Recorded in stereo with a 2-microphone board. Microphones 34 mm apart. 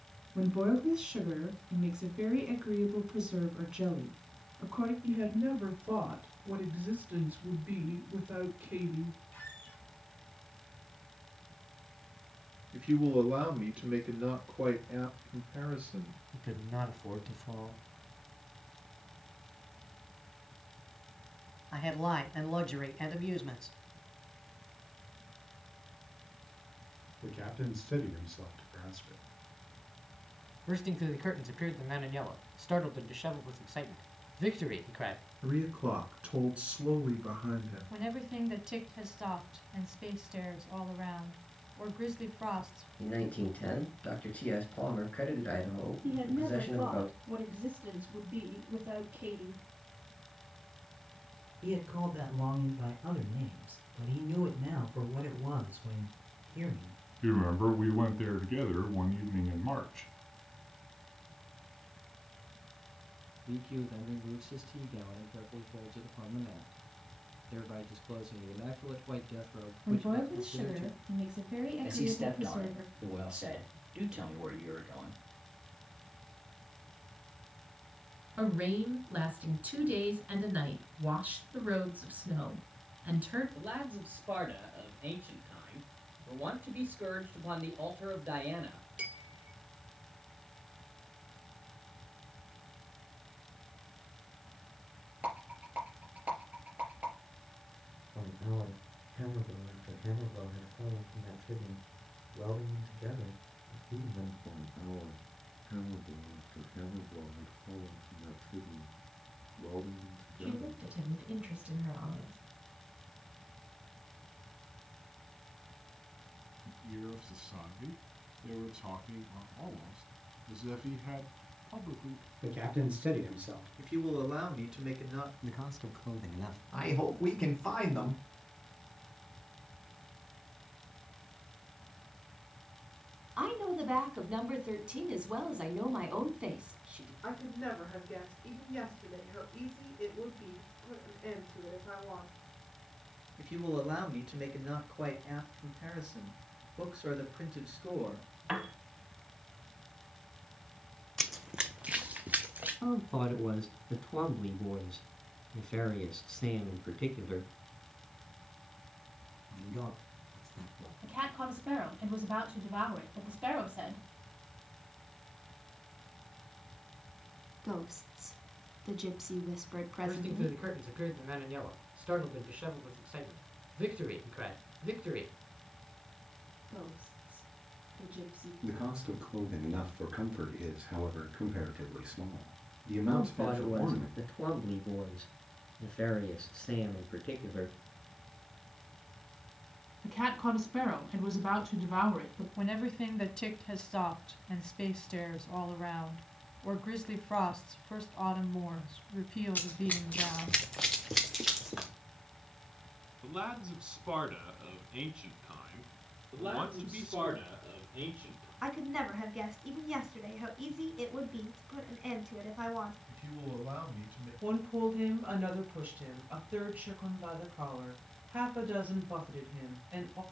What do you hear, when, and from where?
0.3 s a woman speaking: 15° right (ahead or behind), 2 m
5.0 s a woman speaking: 60° right (ahead or behind), 2.5 m
9.3 s a squeak: 80° left, 2.5 m
12.7 s a man speaking: 35° right (ahead or behind), 3.5 m
16.3 s a man speaking: centre (ahead or behind), 1.0 m
21.7 s a man speaking: 15° left (ahead or behind), 1.0 m
27.2 s a man speaking: 5° left (ahead or behind), 2 m
30.7 s a man speaking: 10° right (ahead or behind), 1.1 m
35.4 s a man speaking: 35° right (ahead or behind), 2.5 m
37.9 s a woman speaking: 20° right (ahead or behind), 1.1 m
43.0 s a man speaking: 50° left (ahead or behind), 3 m
46.0 s a woman speaking: 50° right (ahead or behind), 4 m
51.6 s a man speaking: 65° right (ahead or behind), 4.5 m
57.2 s a man speaking: 10° left (ahead or behind), 1.0 m
63.5 s a man speaking: 15° right (ahead or behind), 1.8 m
69.9 s a woman speaking: 25° right (ahead or behind), 1.5 m
71.8 s a man speaking: 25° right (ahead or behind), 4 m
78.4 s a woman speaking: 55° right (ahead or behind), 2.5 m
83.5 s a man speaking: 65° right (ahead or behind), 3.5 m
89.0 s a bell: 40° right (ahead or behind), 4 m
95.2 s a rattle: 50° right (ahead or behind), 3.5 m
98.2 s a man speaking: centre (ahead or behind), 3 m
104.5 s a man speaking: 45° left (ahead or behind), 2 m
110.4 s a woman speaking: 25° right (ahead or behind), 5 m
116.7 s a man speaking: 20° right (ahead or behind), 1.1 m
122.4 s a man speaking: 35° right (ahead or behind), 3 m
123.8 s a man speaking: 15° right (ahead or behind), 1.6 m
125.4 s a man speaking: 5° left (ahead or behind), 1.1 m
126.7 s a man speaking: 10° left (ahead or behind), 2 m
133.4 s a woman speaking: 35° right (ahead or behind), 1.8 m
137.2 s a woman speaking: 25° left (ahead or behind), 2.5 m
143.4 s a man speaking: 20° right (ahead or behind), 3 m
148.5 s a piano: 25° right (ahead or behind), 1.1 m
151.2 s running footsteps: 10° left (ahead or behind), 0.6 m; by 152.7 s 70° right (ahead or behind), 1.7 m
152.8 s a man speaking: 20° left (ahead or behind), 1.3 m
159.5 s a man speaking: 5° left (ahead or behind), 1.8 m
161.0 s a woman speaking: 30° right (ahead or behind), 4.5 m
167.6 s a woman speaking: 10° right (ahead or behind), 1.4 m
170.1 s a man speaking: 40° right (ahead or behind), 1.8 m
176.7 s a woman speaking: 45° right (ahead or behind), 2 m
178.6 s a man speaking: 20° right (ahead or behind), 3.5 m
183.1 s a man speaking: 30° left (ahead or behind), 2 m
190.0 s a woman speaking: 5° left (ahead or behind), 1.5 m
192.6 s a woman speaking: 20° left (ahead or behind), 1.0 m
199.6 s running footsteps: 70° left (ahead or behind), 1.5 m; by 201.9 s 10° right (ahead or behind), 2.0 m
203.2 s a man speaking: 25° right (ahead or behind), 1.3 m
206.3 s a man speaking: 55° right (ahead or behind), 4 m
208.6 s a woman speaking: 10° right (ahead or behind), 1.5 m
213.1 s a man speaking: 60° right (ahead or behind), 4.5 m
214.4 s a woman speaking: 45° right (ahead or behind), 4.5 m